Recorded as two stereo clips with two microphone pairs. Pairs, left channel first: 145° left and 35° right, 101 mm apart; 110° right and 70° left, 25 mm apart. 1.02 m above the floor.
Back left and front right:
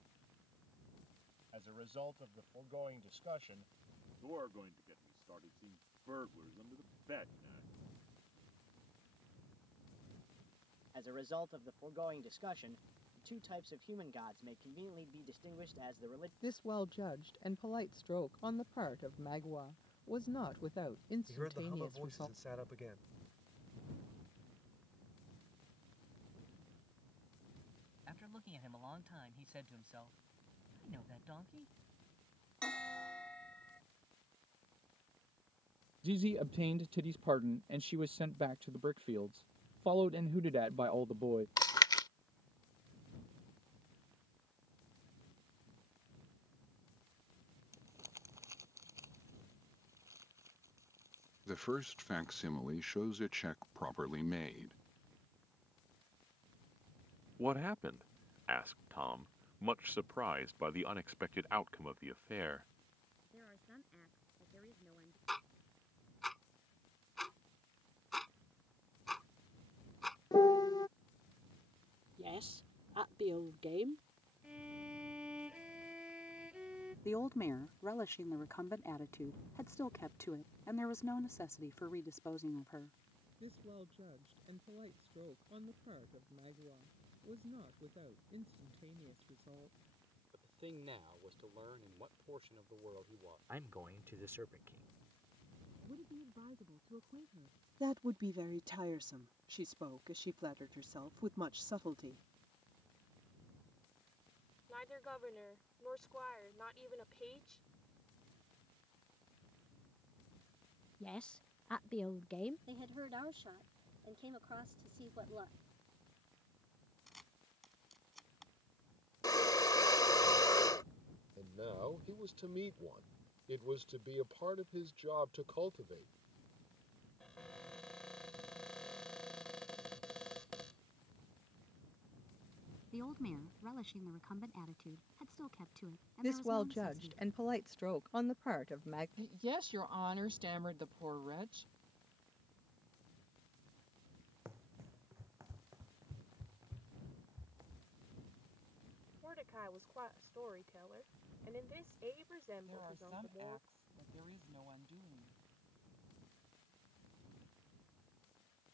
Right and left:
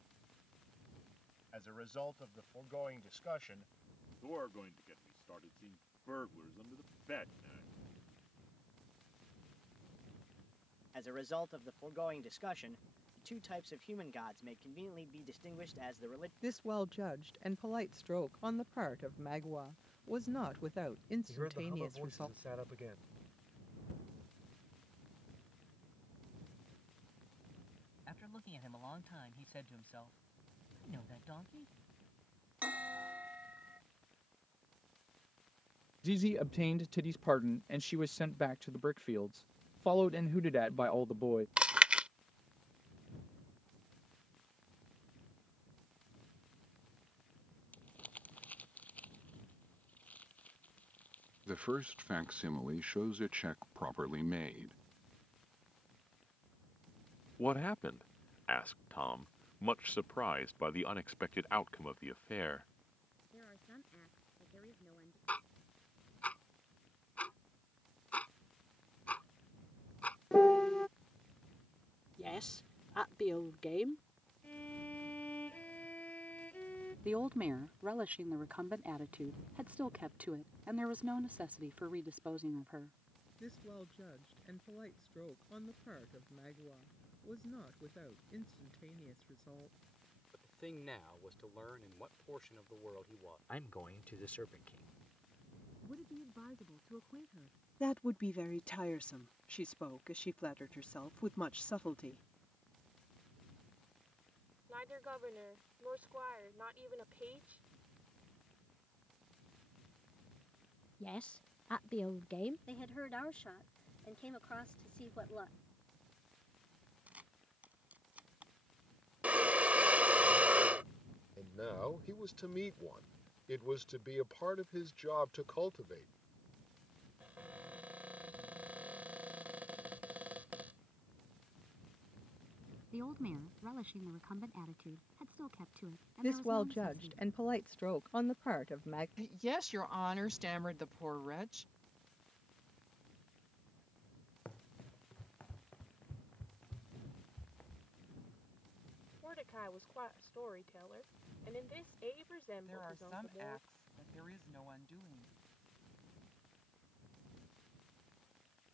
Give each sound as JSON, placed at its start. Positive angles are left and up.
{"t": 1.5, "sound": "a man speaking", "azimuth_deg": -45}
{"t": 4.2, "sound": "a man speaking", "azimuth_deg": -70}
{"t": 10.9, "sound": "a man speaking", "azimuth_deg": -5}
{"t": 16.4, "sound": "a woman speaking", "azimuth_deg": 145}
{"t": 21.3, "sound": "a man speaking", "azimuth_deg": 55}
{"t": 28.1, "sound": "a man speaking", "azimuth_deg": -115}
{"t": 32.6, "sound": "a bell", "azimuth_deg": 65}
{"t": 36.0, "sound": "a man speaking", "azimuth_deg": -20}
{"t": 41.6, "sound": "chewing", "azimuth_deg": 110}
{"t": 47.7, "sound": "crumpling", "azimuth_deg": -95}
{"t": 51.5, "sound": "a man speaking", "azimuth_deg": 50}
{"t": 57.4, "sound": "a man speaking", "azimuth_deg": -105}
{"t": 63.2, "sound": "a woman speaking", "azimuth_deg": -125}
{"t": 65.3, "sound": "ticking", "azimuth_deg": -125}
{"t": 70.3, "sound": "a piano", "azimuth_deg": -170}
{"t": 72.2, "sound": "a woman speaking", "azimuth_deg": -40}
{"t": 74.4, "sound": "a violin", "azimuth_deg": -115}
{"t": 77.0, "sound": "a woman speaking", "azimuth_deg": 85}
{"t": 83.4, "sound": "a woman speaking", "azimuth_deg": -35}
{"t": 90.3, "sound": "a man speaking", "azimuth_deg": -35}
{"t": 93.5, "sound": "a man speaking", "azimuth_deg": -100}
{"t": 95.8, "sound": "a woman speaking", "azimuth_deg": -20}
{"t": 97.8, "sound": "a woman speaking", "azimuth_deg": -75}
{"t": 104.7, "sound": "a woman speaking", "azimuth_deg": 60}
{"t": 111.0, "sound": "a woman speaking", "azimuth_deg": -140}
{"t": 112.7, "sound": "a woman speaking", "azimuth_deg": -65}
{"t": 117.1, "sound": "a camera shutter", "azimuth_deg": 55}
{"t": 119.2, "sound": "breathing", "azimuth_deg": 95}
{"t": 121.4, "sound": "a man speaking", "azimuth_deg": -35}
{"t": 127.2, "sound": "a cupboard door", "azimuth_deg": 60}
{"t": 132.9, "sound": "a woman speaking", "azimuth_deg": 55}
{"t": 136.2, "sound": "a woman speaking", "azimuth_deg": -130}
{"t": 139.2, "sound": "a woman speaking", "azimuth_deg": -5}
{"t": 144.4, "sound": "running footsteps", "azimuth_deg": -100}
{"t": 149.2, "sound": "a woman speaking", "azimuth_deg": -100}
{"t": 152.6, "sound": "a woman speaking", "azimuth_deg": -45}